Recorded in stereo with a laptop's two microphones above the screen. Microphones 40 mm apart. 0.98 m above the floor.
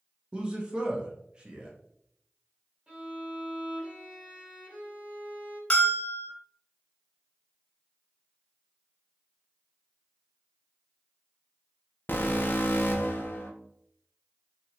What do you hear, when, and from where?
0.3 s a man speaking: 20° right (ahead or behind), 0.9 m
2.9 s a violin: 25° right (ahead or behind), 1.0 m
5.7 s a bell: 30° left (ahead or behind), 1.0 m
12.1 s an alarm: 50° left (ahead or behind), 0.5 m